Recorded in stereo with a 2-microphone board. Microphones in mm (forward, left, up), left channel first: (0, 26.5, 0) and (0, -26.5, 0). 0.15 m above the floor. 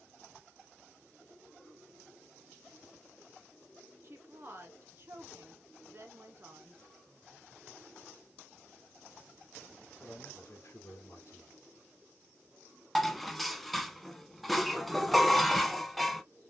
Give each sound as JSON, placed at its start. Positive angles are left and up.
{"t": 4.0, "sound": "a woman speaking", "side_deg": -45, "distance_m": 1.5}
{"t": 10.0, "sound": "a man speaking", "side_deg": 55, "distance_m": 2.0}
{"t": 12.9, "sound": "dishes clattering", "side_deg": 0, "distance_m": 0.7}